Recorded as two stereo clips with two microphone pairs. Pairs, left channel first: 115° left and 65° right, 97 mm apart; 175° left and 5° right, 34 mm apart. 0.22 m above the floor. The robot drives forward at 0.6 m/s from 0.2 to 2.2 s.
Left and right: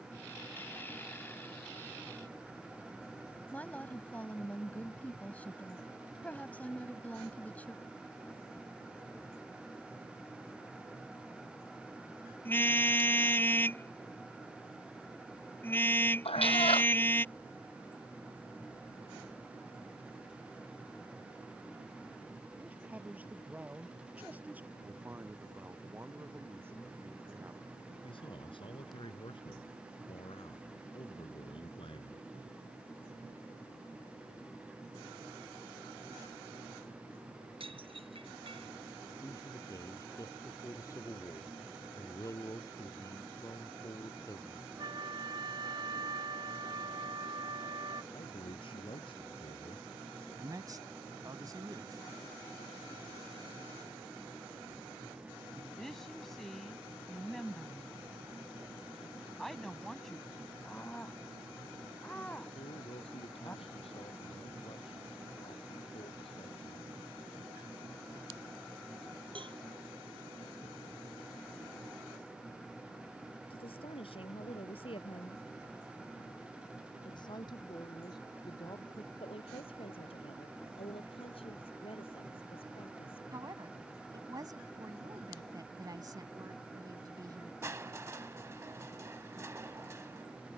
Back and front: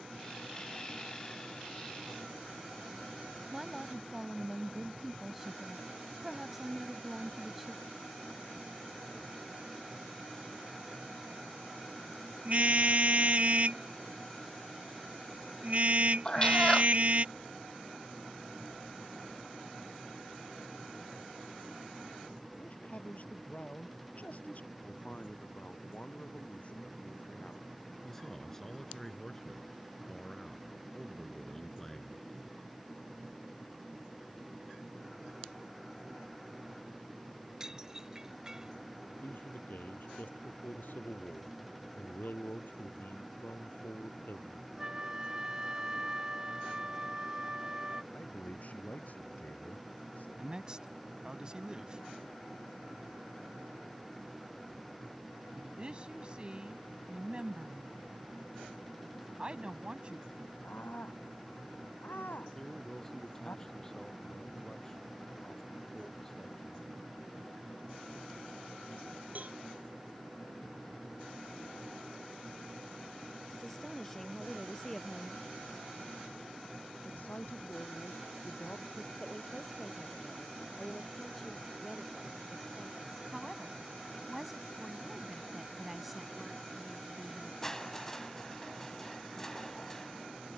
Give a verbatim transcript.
My lot had fallen among good people, she thought. Perhaps I might have gone for the church. Covers the ground just as defined about one revolution of the tower. We saw a solitary horseman far out over the rolling plain. These were the days just before the Civil War, when railroads were being thrown forward totally. I believe she likes it, David. Next, how does he live? This you see, remember. I don't want you. Ah. Ah. Philadelphia attached himself to the flesh of people that It's astonishing how little we see of him. Excited warriors would dog pick, but when close contact occurred, or when a country's reticence was practiced. However, it wasn't for your benefit that I sent word for you to be here.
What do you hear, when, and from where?
3.5 s a woman speaking: 65° left
12.4 s a car horn: 45° left
16.2 s a cat meowing: 115° left
22.6 s a man speaking: 140° right
24.8 s a man speaking: 135° right
28.0 s a man speaking: 100° left
37.6 s dishes clattering: 70° right
39.2 s a man speaking: 170° left
44.8 s a flute: 60° right
48.1 s a man speaking: 140° left
50.4 s a man speaking: 50° right
55.5 s a woman speaking: 30° left
60.6 s a scream: 175° right
62.5 s a man speaking: 105° left
69.3 s a cowbell: 35° right
73.5 s a woman speaking: 100° left
77.0 s a woman speaking: 155° left
79.2 s a woman speaking: 100° left
83.3 s a woman speaking: 85° right
87.6 s crushing: 105° right